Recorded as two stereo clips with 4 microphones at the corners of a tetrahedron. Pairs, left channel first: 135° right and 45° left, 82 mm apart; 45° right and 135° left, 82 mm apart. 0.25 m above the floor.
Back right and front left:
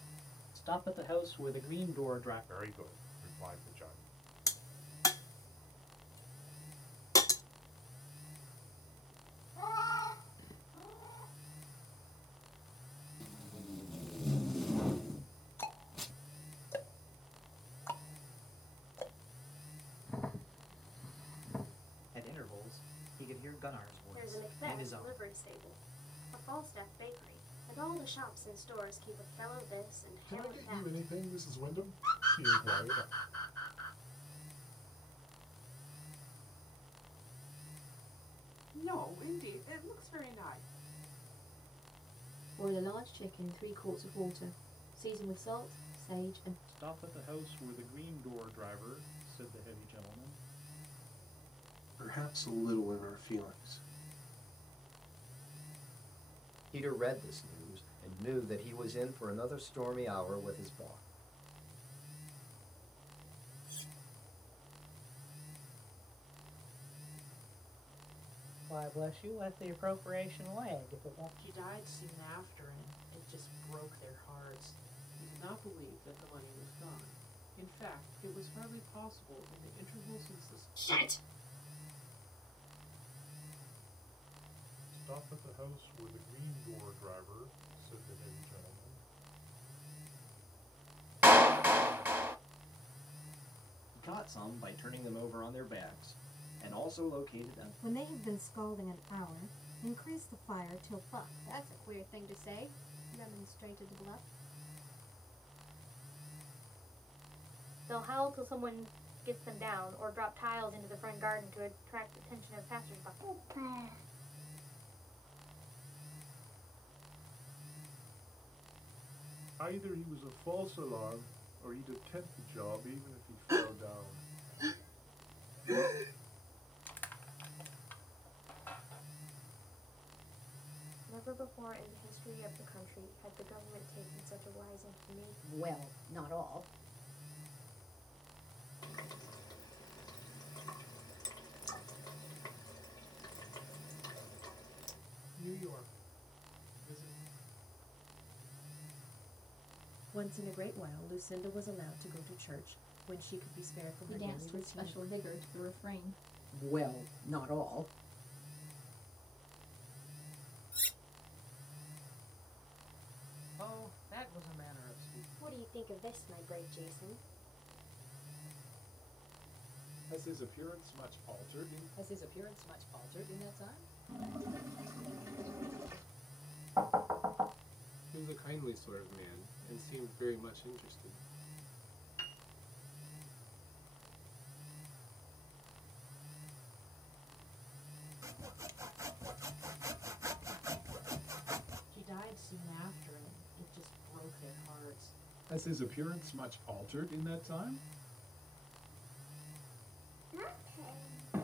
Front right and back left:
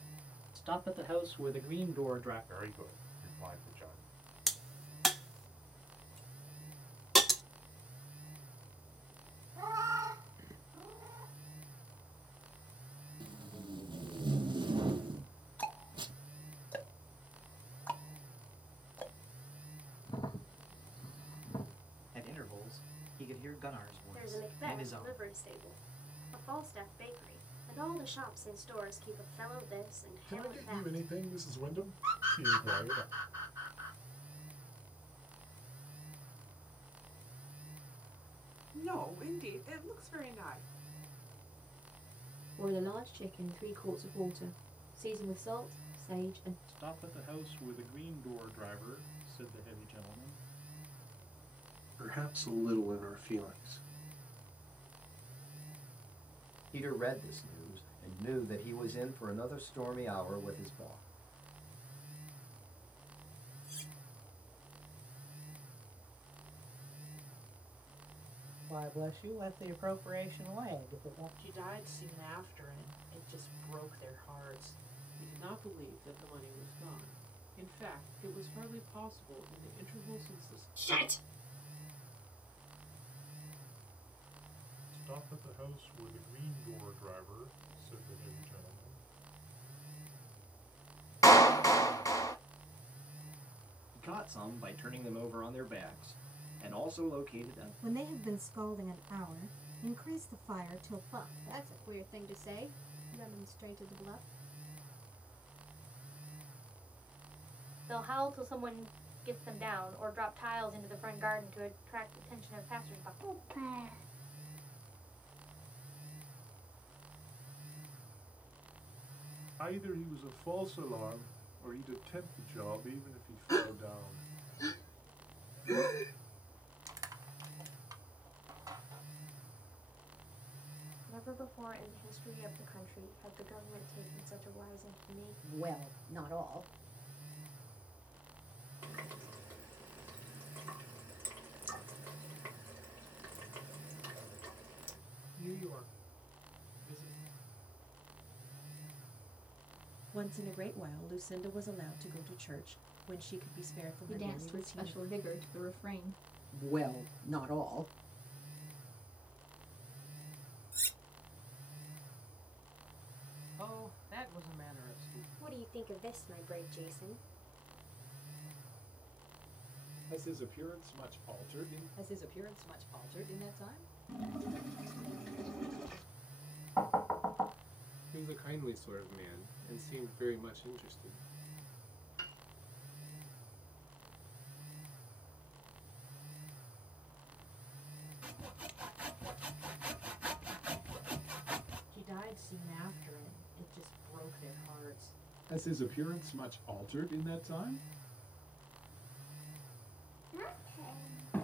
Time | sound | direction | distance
0.6 | a man speaking | 140° right | 1.7 m
2.5 | a man speaking | 110° left | 1.4 m
4.5 | a crack | 130° right | 0.7 m
9.6 | a cat meowing | 175° right | 0.5 m
13.2 | tape being pulled | 135° left | 0.5 m
15.6 | ticking | 100° right | 0.9 m
20.1 | a crack | 55° right | 0.5 m
22.1 | a man speaking | 115° right | 1.6 m
24.1 | a woman speaking | 145° right | 2.5 m
30.3 | a man speaking | 140° right | 3 m
32.0 | a scream | 175° right | 1.9 m
38.7 | a woman speaking | 135° right | 2 m
42.6 | a woman speaking | 160° right | 2.5 m
46.7 | a man speaking | 60° left | 1.0 m
52.0 | a man speaking | 155° right | 1.9 m
56.7 | a man speaking | 45° right | 1.2 m
63.6 | cutlery clinking | 145° right | 2.5 m
68.7 | a man speaking | 120° left | 1.1 m
71.4 | a woman speaking | 165° right | 2.5 m
75.2 | a woman speaking | 165° right | 1.8 m
80.8 | a shout | 160° right | 3 m
84.9 | a man speaking | 85° left | 1.3 m
91.2 | a clap | 15° right | 1.3 m
93.9 | a man speaking | 155° right | 2.0 m
97.8 | a woman speaking | straight behind | 2.5 m
101.1 | a woman speaking | 175° left | 1.9 m
107.9 | a woman speaking | 80° left | 1.2 m
113.2 | a child speaking | 70° left | 0.8 m
119.6 | a man speaking | 55° left | 1.0 m
123.5 | a gasp | 5° right | 0.8 m
126.9 | crushing | 165° left | 0.6 m
131.1 | a woman speaking | 110° right | 1.7 m
135.4 | a woman speaking | 140° left | 1.1 m
138.8 | a running tap | 165° right | 1.6 m
145.4 | a woman speaking | 140° right | 2.5 m
150.1 | a woman speaking | 115° right | 1.0 m
154.1 | a woman speaking | 125° right | 1.8 m
156.5 | a woman speaking | 150° right | 1.5 m
160.7 | cutlery clinking | 75° right | 0.6 m
163.6 | a man speaking | 165° right | 1.3 m
165.4 | a woman speaking | 140° right | 3 m
170.1 | a man speaking | 170° right | 2.5 m
172.0 | a man speaking | 115° right | 1.8 m
174.1 | a splash | 35° left | 1.2 m
176.8 | knocking | 15° left | 0.9 m
178.1 | a man speaking | 170° right | 2 m
182.2 | a piano | 85° right | 0.9 m
188.2 | sawing | 70° left | 0.6 m
191.9 | a woman speaking | 160° right | 2.5 m
195.5 | a man speaking | 10° right | 1.7 m
200.3 | a child speaking | straight ahead | 0.8 m